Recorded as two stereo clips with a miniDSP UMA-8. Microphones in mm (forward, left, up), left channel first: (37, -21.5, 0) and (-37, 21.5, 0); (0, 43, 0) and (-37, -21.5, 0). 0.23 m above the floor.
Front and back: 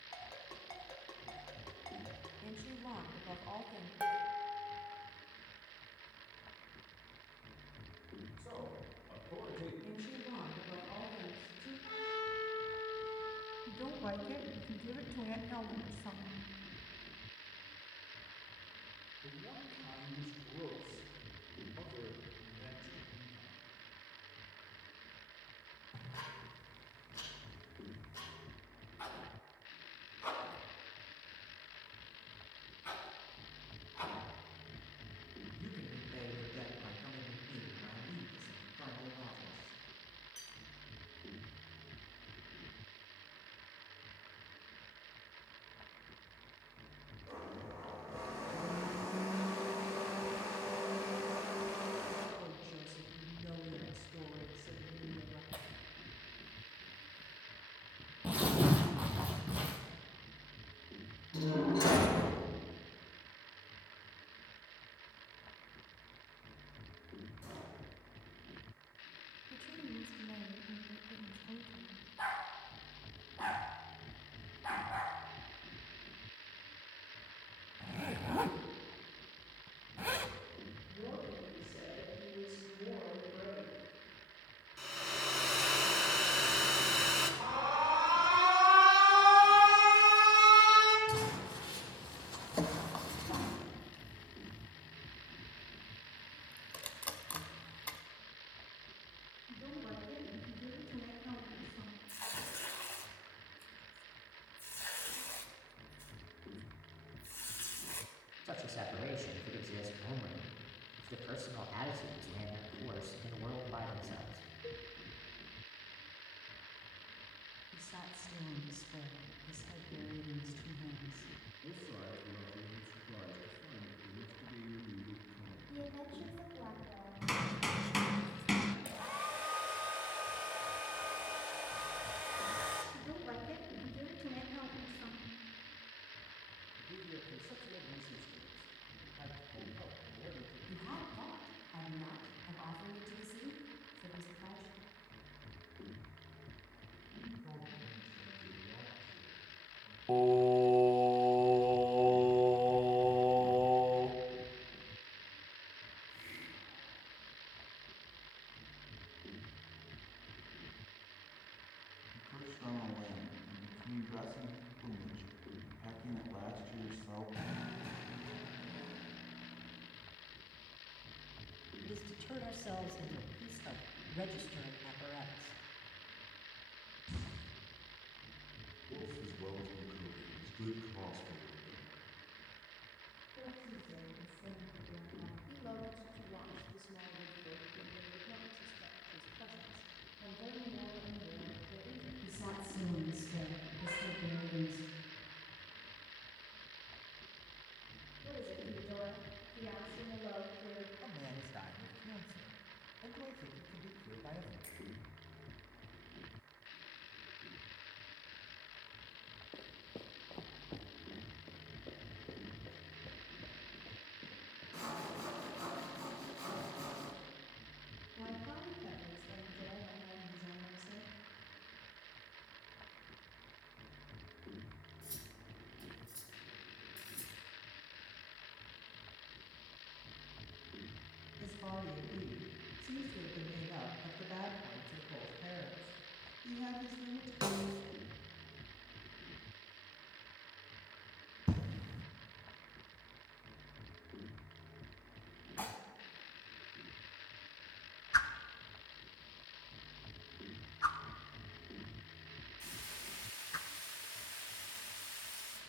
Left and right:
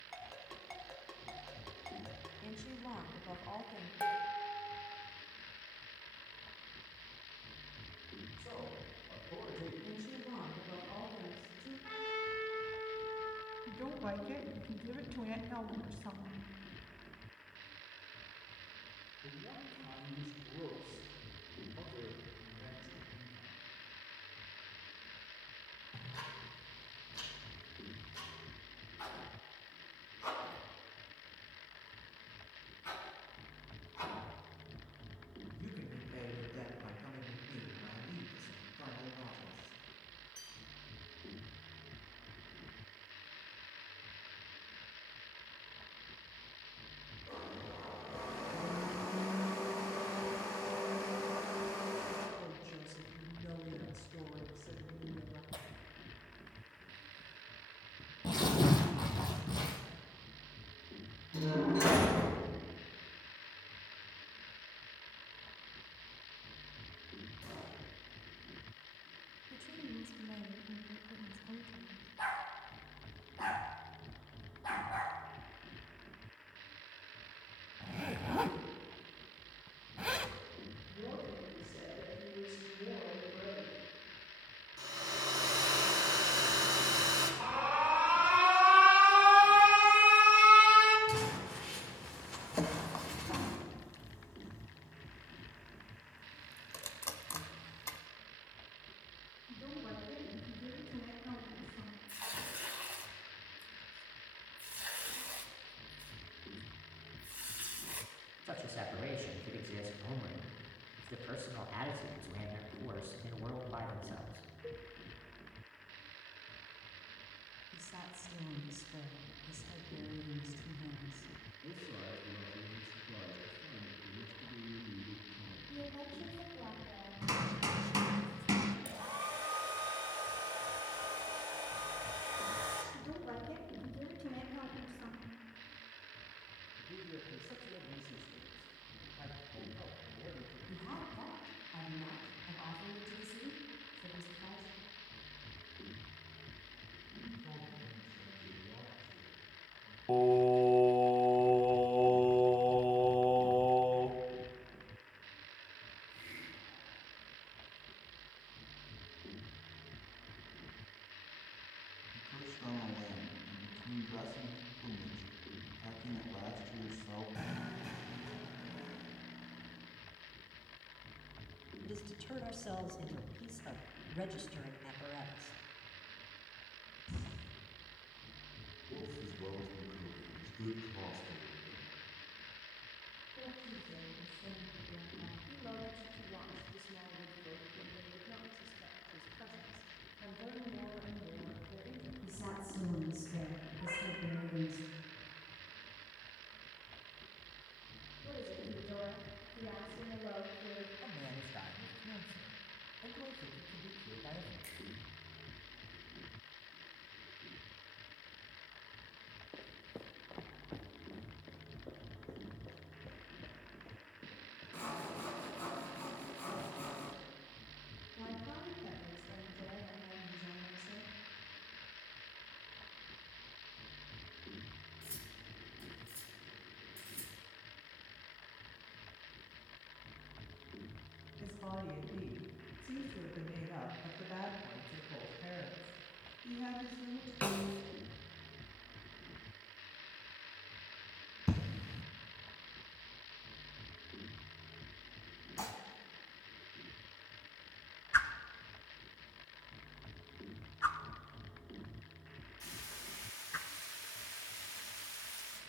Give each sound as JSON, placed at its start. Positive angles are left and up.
{"t": 0.1, "sound": "a ringtone", "azimuth_deg": -30, "distance_m": 1.3}
{"t": 2.4, "sound": "a woman speaking", "azimuth_deg": 125, "distance_m": 1.3}
{"t": 4.0, "sound": "dishes clattering", "azimuth_deg": 95, "distance_m": 0.9}
{"t": 8.4, "sound": "a man speaking", "azimuth_deg": 80, "distance_m": 6.0}
{"t": 9.8, "sound": "a woman speaking", "azimuth_deg": 80, "distance_m": 6.0}
{"t": 11.8, "sound": "a trumpet", "azimuth_deg": -10, "distance_m": 4.0}
{"t": 13.7, "sound": "a woman speaking", "azimuth_deg": -60, "distance_m": 1.2}
{"t": 19.2, "sound": "a man speaking", "azimuth_deg": -150, "distance_m": 2.5}
{"t": 25.9, "sound": "ticking", "azimuth_deg": 25, "distance_m": 6.0}
{"t": 29.0, "sound": "a zipper", "azimuth_deg": 25, "distance_m": 2.5}
{"t": 35.6, "sound": "a man speaking", "azimuth_deg": 50, "distance_m": 3.0}
{"t": 40.4, "sound": "a bell", "azimuth_deg": 65, "distance_m": 5.0}
{"t": 47.3, "sound": "a blender", "azimuth_deg": 100, "distance_m": 4.5}
{"t": 52.4, "sound": "a woman speaking", "azimuth_deg": 100, "distance_m": 2.5}
{"t": 55.5, "sound": "tearing paper", "azimuth_deg": 80, "distance_m": 1.4}
{"t": 61.3, "sound": "a door slam", "azimuth_deg": 10, "distance_m": 6.0}
{"t": 67.4, "sound": "a gunshot", "azimuth_deg": 90, "distance_m": 4.5}
{"t": 69.5, "sound": "a woman speaking", "azimuth_deg": -90, "distance_m": 1.2}
{"t": 72.2, "sound": "a dog barking", "azimuth_deg": 40, "distance_m": 3.0}
{"t": 77.8, "sound": "a zipper", "azimuth_deg": 180, "distance_m": 0.7}
{"t": 80.9, "sound": "a woman speaking", "azimuth_deg": 50, "distance_m": 5.0}
{"t": 84.8, "sound": "a hair dryer", "azimuth_deg": -120, "distance_m": 1.7}
{"t": 87.4, "sound": "an alarm", "azimuth_deg": 175, "distance_m": 1.6}
{"t": 91.1, "sound": "crumpling", "azimuth_deg": -20, "distance_m": 5.5}
{"t": 92.6, "sound": "dripping", "azimuth_deg": 35, "distance_m": 0.7}
{"t": 99.5, "sound": "a woman speaking", "azimuth_deg": 120, "distance_m": 3.5}
{"t": 102.1, "sound": "tearing paper", "azimuth_deg": -70, "distance_m": 1.0}
{"t": 108.5, "sound": "a man speaking", "azimuth_deg": -175, "distance_m": 2.0}
{"t": 114.6, "sound": "a cowbell", "azimuth_deg": -55, "distance_m": 1.2}
{"t": 117.7, "sound": "a woman speaking", "azimuth_deg": -105, "distance_m": 1.4}
{"t": 121.6, "sound": "a man speaking", "azimuth_deg": -150, "distance_m": 3.0}
{"t": 125.7, "sound": "a woman speaking", "azimuth_deg": 85, "distance_m": 4.5}
{"t": 127.2, "sound": "hammering", "azimuth_deg": -120, "distance_m": 0.7}
{"t": 128.8, "sound": "a hair dryer", "azimuth_deg": -140, "distance_m": 3.0}
{"t": 132.9, "sound": "a woman speaking", "azimuth_deg": 50, "distance_m": 3.0}
{"t": 136.8, "sound": "a man speaking", "azimuth_deg": 125, "distance_m": 1.4}
{"t": 140.7, "sound": "a woman speaking", "azimuth_deg": 55, "distance_m": 1.9}
{"t": 147.1, "sound": "a man speaking", "azimuth_deg": 110, "distance_m": 4.0}
{"t": 150.1, "sound": "singing", "azimuth_deg": 105, "distance_m": 0.8}
{"t": 156.1, "sound": "a hiss", "azimuth_deg": 60, "distance_m": 5.0}
{"t": 162.1, "sound": "a man speaking", "azimuth_deg": 85, "distance_m": 2.0}
{"t": 167.3, "sound": "knocking", "azimuth_deg": 155, "distance_m": 0.9}
{"t": 171.8, "sound": "a man speaking", "azimuth_deg": 5, "distance_m": 1.1}
{"t": 177.1, "sound": "an explosion", "azimuth_deg": 70, "distance_m": 0.8}
{"t": 178.9, "sound": "a man speaking", "azimuth_deg": 55, "distance_m": 2.5}
{"t": 183.4, "sound": "a woman speaking", "azimuth_deg": 85, "distance_m": 5.0}
{"t": 185.5, "sound": "a woman speaking", "azimuth_deg": -20, "distance_m": 3.0}
{"t": 192.2, "sound": "a woman speaking", "azimuth_deg": 25, "distance_m": 2.5}
{"t": 193.8, "sound": "a cat meowing", "azimuth_deg": 35, "distance_m": 5.5}
{"t": 198.2, "sound": "a woman speaking", "azimuth_deg": 55, "distance_m": 4.0}
{"t": 201.0, "sound": "a man speaking", "azimuth_deg": 90, "distance_m": 1.1}
{"t": 204.6, "sound": "a finger snap", "azimuth_deg": -25, "distance_m": 4.0}
{"t": 209.5, "sound": "footsteps", "azimuth_deg": -45, "distance_m": 0.9}
{"t": 214.7, "sound": "sawing", "azimuth_deg": 115, "distance_m": 1.5}
{"t": 218.2, "sound": "a woman speaking", "azimuth_deg": 80, "distance_m": 4.5}
{"t": 225.0, "sound": "cutlery clinking", "azimuth_deg": -175, "distance_m": 1.9}
{"t": 231.4, "sound": "a woman speaking", "azimuth_deg": 120, "distance_m": 1.8}
{"t": 237.4, "sound": "a snare drum", "azimuth_deg": 125, "distance_m": 0.9}
{"t": 241.5, "sound": "an explosion", "azimuth_deg": 145, "distance_m": 0.7}
{"t": 245.6, "sound": "dishes clattering", "azimuth_deg": 30, "distance_m": 1.1}
{"t": 248.1, "sound": "a whoosh", "azimuth_deg": 5, "distance_m": 0.7}
{"t": 252.6, "sound": "frying", "azimuth_deg": 30, "distance_m": 4.5}